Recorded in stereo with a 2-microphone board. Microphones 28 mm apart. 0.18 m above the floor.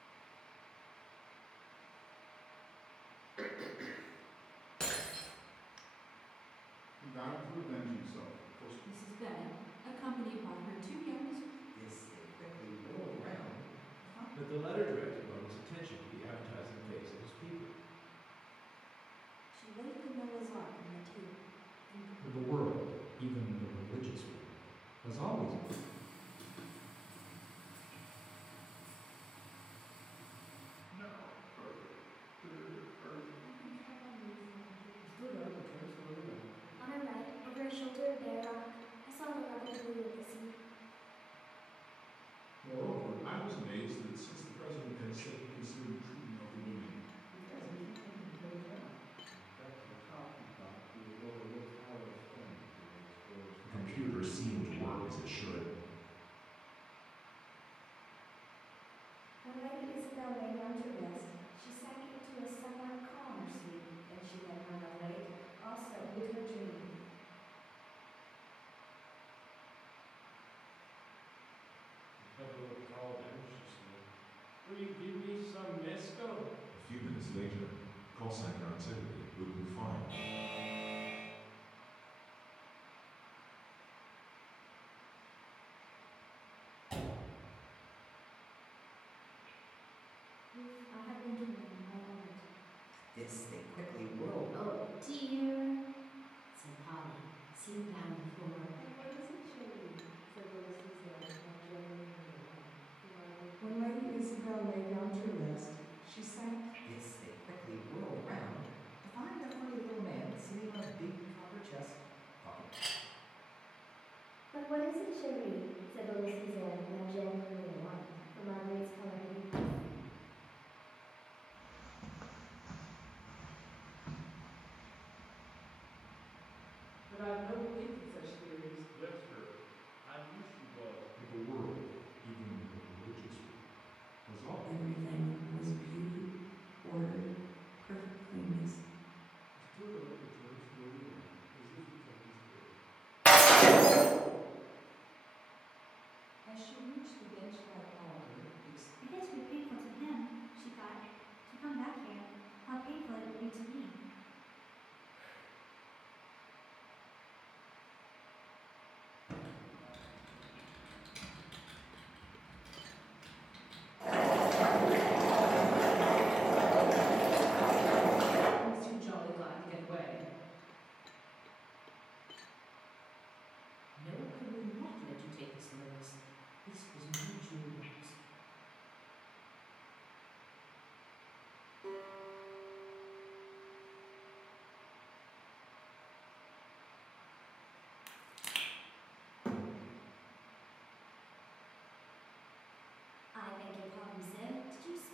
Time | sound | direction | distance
3.4 | throat clearing | 30° right (ahead or behind) | 0.6 m
4.8 | breaking glass | 25° left (ahead or behind) | 1.0 m
7.0 | a man speaking | 40° left (ahead or behind) | 1.3 m
8.8 | a woman speaking | 20° left (ahead or behind) | 1.3 m
11.5 | a man speaking | 10° left (ahead or behind) | 1.7 m
14.3 | a man speaking | 25° right (ahead or behind) | 1.1 m
19.5 | a woman speaking | centre (ahead or behind) | 1.1 m
22.2 | a man speaking | 30° right (ahead or behind) | 1.1 m
25.6 | a running tap | 45° left (ahead or behind) | 1.9 m
30.9 | a man speaking | 35° left (ahead or behind) | 1.5 m
33.4 | a woman speaking | 20° left (ahead or behind) | 1.5 m
35.0 | a man speaking | 20° left (ahead or behind) | 1.0 m
36.8 | a woman speaking | 20° right (ahead or behind) | 1.2 m
42.6 | a man speaking | 45° left (ahead or behind) | 1.6 m
47.3 | a man speaking | 15° left (ahead or behind) | 1.8 m
49.3 | a man speaking | 25° left (ahead or behind) | 1.7 m
53.6 | a man speaking | 15° right (ahead or behind) | 1.2 m
59.4 | a woman speaking | 50° left (ahead or behind) | 1.8 m
66.2 | a cowbell | 15° left (ahead or behind) | 1.9 m
72.2 | a man speaking | centre (ahead or behind) | 1.1 m
76.7 | a man speaking | 10° left (ahead or behind) | 1.1 m
80.1 | a buzzer | 70° left (ahead or behind) | 1.4 m
86.9 | a door slam | 20° left (ahead or behind) | 0.8 m
90.5 | a woman speaking | 10° left (ahead or behind) | 1.3 m
92.9 | a man speaking | 10° left (ahead or behind) | 1.1 m
94.5 | a woman speaking | 20° right (ahead or behind) | 1.4 m
98.8 | a woman speaking | 20° left (ahead or behind) | 1.1 m
103.6 | a woman speaking | 25° right (ahead or behind) | 1.1 m
106.6 | a man speaking | 15° right (ahead or behind) | 1.0 m
112.7 | a clink | 10° left (ahead or behind) | 0.8 m
114.5 | a woman speaking | 55° left (ahead or behind) | 2.0 m
119.5 | a thud | 30° left (ahead or behind) | 0.9 m
121.5 | footsteps | 25° right (ahead or behind) | 0.9 m
127.1 | a woman speaking | centre (ahead or behind) | 1.4 m
128.9 | a man speaking | 25° right (ahead or behind) | 1.6 m
131.2 | a man speaking | centre (ahead or behind) | 1.0 m
134.7 | a woman speaking | 15° right (ahead or behind) | 1.1 m
139.6 | a man speaking | 15° left (ahead or behind) | 1.4 m
143.2 | breaking glass | 65° left (ahead or behind) | 1.4 m
146.4 | a woman speaking | 10° right (ahead or behind) | 1.5 m
149.0 | a woman speaking | 35° left (ahead or behind) | 1.6 m
155.1 | whispering | 25° right (ahead or behind) | 1.3 m
159.3 | typing on a keyboard | 20° right (ahead or behind) | 1.6 m
164.0 | boiling | 15° right (ahead or behind) | 1.4 m
168.6 | a woman speaking | 35° left (ahead or behind) | 1.8 m
174.0 | a woman speaking | 25° right (ahead or behind) | 1.4 m
177.1 | a finger snap | centre (ahead or behind) | 1.1 m
181.8 | a guitar | 25° right (ahead or behind) | 1.0 m
188.1 | a pop | 5° right (ahead or behind) | 0.6 m
189.4 | a thud | 45° left (ahead or behind) | 1.6 m
193.3 | a woman speaking | 15° left (ahead or behind) | 1.3 m